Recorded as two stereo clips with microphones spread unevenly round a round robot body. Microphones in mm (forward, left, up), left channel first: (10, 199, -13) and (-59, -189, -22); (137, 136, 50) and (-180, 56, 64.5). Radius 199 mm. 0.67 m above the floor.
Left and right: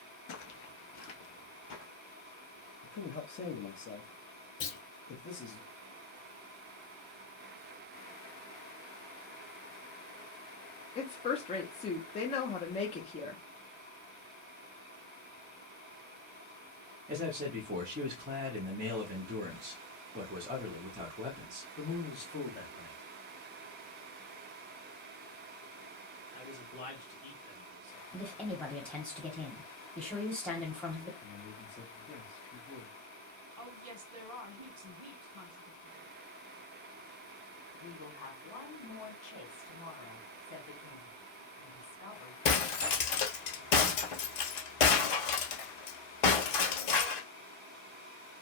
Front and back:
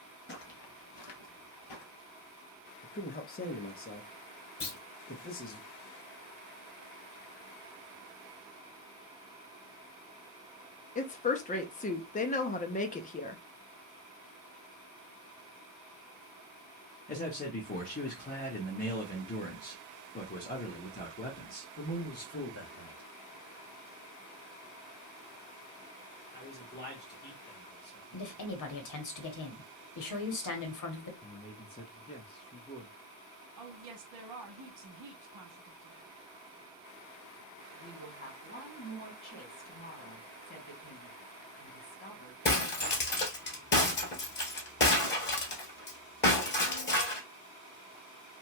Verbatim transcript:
I couldn't help saying to myself, if this is It's first-rate soup. They know how to make it here. As I've said before, she was clad in the mail of endurance, but was utterly without weapons. The moon was full that night. I was obliged to eat them. And if anybody attempts to get in, be sure you stand in front of the... And I even said yes, you would. Oh, yes, there are heaps and heaps contradictory. We will have one more chase tomorrow, said the king. He discovered...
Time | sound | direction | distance
0.3 | footsteps | 60° left | 0.8 m
2.8 | a man speaking | 45° left | 0.8 m
4.6 | a clunk | 65° left | 1.6 m
10.9 | a woman speaking | 25° left | 0.5 m
17.1 | a man speaking | 40° right | 0.6 m
21.8 | a man speaking | 30° left | 1.1 m
26.3 | a man speaking | 20° left | 1.3 m
28.1 | a woman speaking | 10° right | 1.0 m
31.2 | a man speaking | 30° left | 0.7 m
33.6 | a woman speaking | 140° right | 1.1 m
37.7 | a woman speaking | 70° left | 2.0 m
42.5 | breaking glass | 70° left | 1.4 m